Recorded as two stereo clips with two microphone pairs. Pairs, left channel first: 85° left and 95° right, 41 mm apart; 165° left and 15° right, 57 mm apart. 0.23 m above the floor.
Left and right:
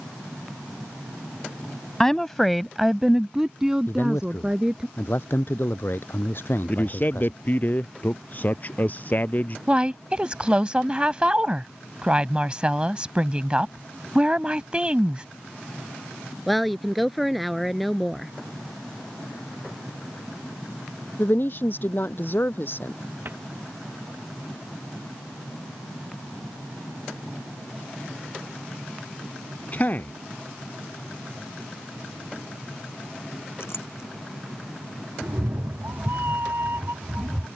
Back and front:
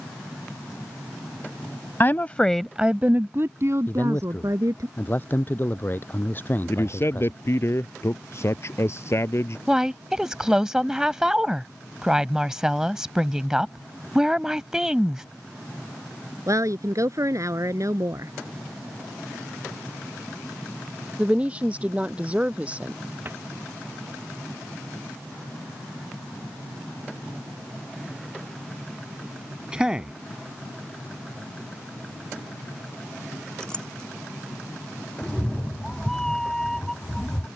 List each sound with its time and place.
2.0 s a woman speaking: 160° left; by 4.9 s 20° right
3.9 s a man speaking: 110° left
6.7 s a man speaking: 130° left
9.7 s a woman speaking: 80° right
16.5 s a woman speaking: 5° right
21.2 s a woman speaking: 55° left
23.2 s a cupboard door: 65° right
29.7 s a man speaking: 55° left
33.6 s a clink: 90° left
35.2 s a cat meowing: 115° right